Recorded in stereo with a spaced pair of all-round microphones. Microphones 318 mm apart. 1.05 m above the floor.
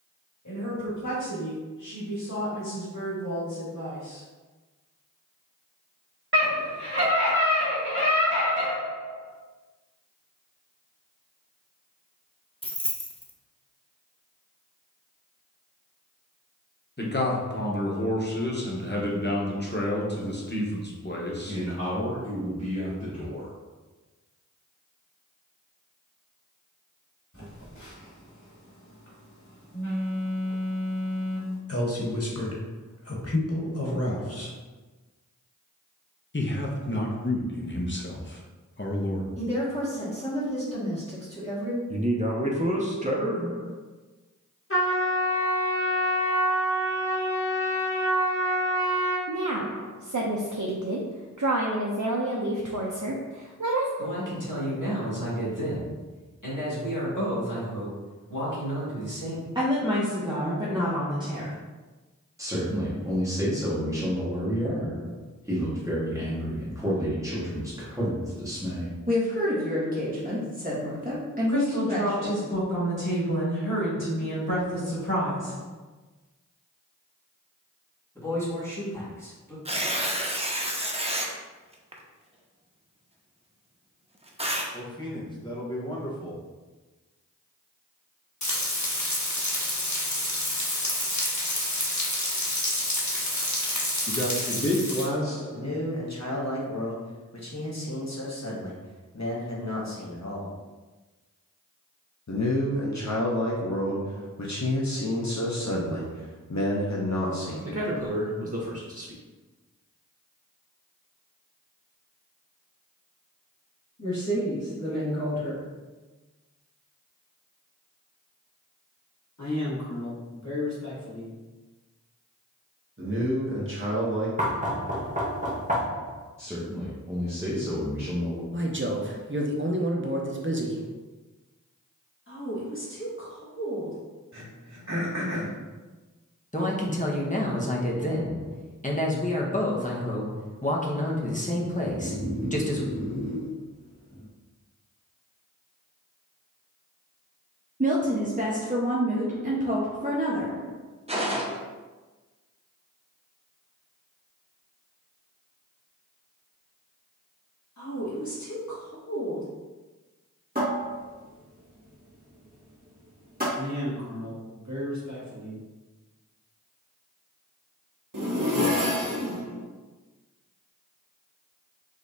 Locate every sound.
0.5 s a woman speaking: 70° left (ahead or behind), 1.5 m
6.3 s a scream: 35° right (ahead or behind), 1.5 m
12.6 s keys jangling: 15° left (ahead or behind), 0.6 m
17.0 s a man speaking: 35° left (ahead or behind), 0.8 m
21.5 s a man speaking: 50° left (ahead or behind), 1.5 m
27.3 s a phone buzzing: 65° left (ahead or behind), 1.4 m
31.7 s a man speaking: 45° left (ahead or behind), 1.0 m
36.3 s a man speaking: 35° left (ahead or behind), 0.7 m
39.4 s a woman speaking: 20° left (ahead or behind), 1.7 m
41.9 s a man speaking: 20° right (ahead or behind), 0.5 m
44.7 s a trumpet: 40° left (ahead or behind), 0.9 m
49.3 s a woman speaking: 65° right (ahead or behind), 0.5 m
54.0 s a man speaking: 75° left (ahead or behind), 1.8 m
59.5 s a woman speaking: 15° right (ahead or behind), 0.8 m
62.4 s a man speaking: 10° right (ahead or behind), 1.3 m
69.1 s a woman speaking: 25° right (ahead or behind), 1.5 m
71.5 s a woman speaking: 75° left (ahead or behind), 1.6 m
78.2 s a man speaking: 10° left (ahead or behind), 1.8 m
79.7 s tearing paper: 20° right (ahead or behind), 0.5 m
84.7 s a man speaking: 15° left (ahead or behind), 1.0 m
88.4 s frying: 60° left (ahead or behind), 0.9 m
94.1 s a man speaking: 45° left (ahead or behind), 1.4 m
95.5 s a man speaking: 55° left (ahead or behind), 1.1 m
102.3 s a man speaking: 60° left (ahead or behind), 0.6 m
107.7 s a man speaking: 50° right (ahead or behind), 0.7 m
114.0 s a woman speaking: 50° left (ahead or behind), 1.8 m
119.4 s a man speaking: 55° left (ahead or behind), 1.3 m
123.0 s a man speaking: 40° right (ahead or behind), 1.4 m
124.4 s knocking: 25° right (ahead or behind), 0.9 m
126.4 s a man speaking: 10° right (ahead or behind), 0.8 m
128.5 s a man speaking: 40° right (ahead or behind), 0.6 m
132.3 s a woman speaking: 40° left (ahead or behind), 1.5 m
134.3 s throat clearing: 60° right (ahead or behind), 1.5 m
136.5 s a man speaking: 25° left (ahead or behind), 0.8 m
141.8 s snoring: 50° left (ahead or behind), 1.1 m
147.8 s a woman speaking: 25° right (ahead or behind), 0.6 m
151.1 s a gunshot: 20° right (ahead or behind), 0.6 m
157.8 s a woman speaking: 60° left (ahead or behind), 1.5 m
160.6 s a cupboard door: 30° right (ahead or behind), 1.7 m
163.6 s a man speaking: 60° right (ahead or behind), 1.5 m
168.1 s a zipper: 80° right, 1.0 m